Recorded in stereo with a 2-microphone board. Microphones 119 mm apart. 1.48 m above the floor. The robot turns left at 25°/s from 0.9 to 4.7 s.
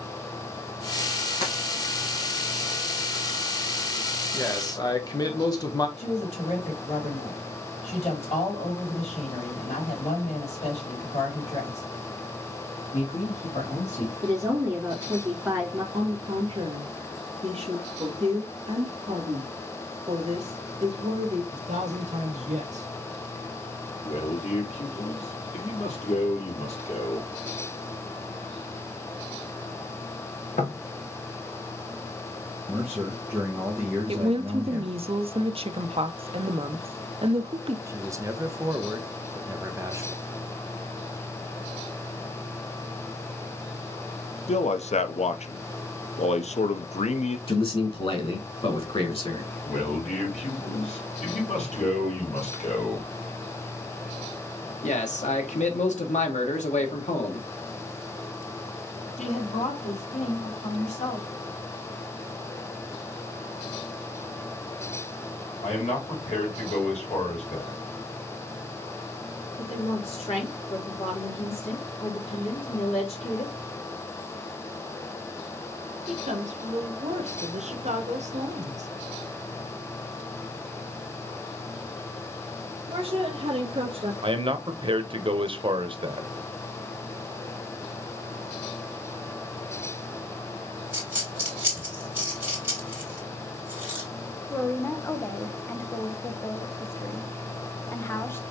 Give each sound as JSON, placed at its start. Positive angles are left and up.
{"t": 1.4, "sound": "breaking glass", "side_deg": 35, "distance_m": 2.5}
{"t": 4.3, "sound": "a man speaking", "side_deg": 25, "distance_m": 1.0}
{"t": 6.0, "sound": "a woman speaking", "side_deg": 70, "distance_m": 3.5}
{"t": 12.9, "sound": "a man speaking", "side_deg": 80, "distance_m": 3.0}
{"t": 14.2, "sound": "a woman speaking", "side_deg": -20, "distance_m": 1.8}
{"t": 15.9, "sound": "a woman speaking", "side_deg": -45, "distance_m": 1.4}
{"t": 21.5, "sound": "a man speaking", "side_deg": -80, "distance_m": 1.7}
{"t": 24.0, "sound": "a man speaking", "side_deg": 80, "distance_m": 3.0}
{"t": 30.6, "sound": "knocking", "side_deg": 80, "distance_m": 1.0}
{"t": 32.7, "sound": "a man speaking", "side_deg": -15, "distance_m": 1.0}
{"t": 34.1, "sound": "a woman speaking", "side_deg": -50, "distance_m": 0.5}
{"t": 37.9, "sound": "a man speaking", "side_deg": -25, "distance_m": 0.6}
{"t": 44.5, "sound": "a man speaking", "side_deg": 65, "distance_m": 0.5}
{"t": 47.5, "sound": "a man speaking", "side_deg": 50, "distance_m": 2.0}
{"t": 49.6, "sound": "a man speaking", "side_deg": 70, "distance_m": 3.0}
{"t": 54.8, "sound": "a man speaking", "side_deg": 80, "distance_m": 1.3}
{"t": 59.2, "sound": "a woman speaking", "side_deg": 75, "distance_m": 3.0}
{"t": 65.6, "sound": "a man speaking", "side_deg": 75, "distance_m": 3.0}
{"t": 69.6, "sound": "a woman speaking", "side_deg": 55, "distance_m": 2.5}
{"t": 76.1, "sound": "a woman speaking", "side_deg": -75, "distance_m": 0.9}
{"t": 82.9, "sound": "a woman speaking", "side_deg": -50, "distance_m": 0.8}
{"t": 84.2, "sound": "a man speaking", "side_deg": -45, "distance_m": 0.7}
{"t": 90.9, "sound": "a dropped coin", "side_deg": -15, "distance_m": 2.5}
{"t": 94.5, "sound": "a woman speaking", "side_deg": 20, "distance_m": 0.8}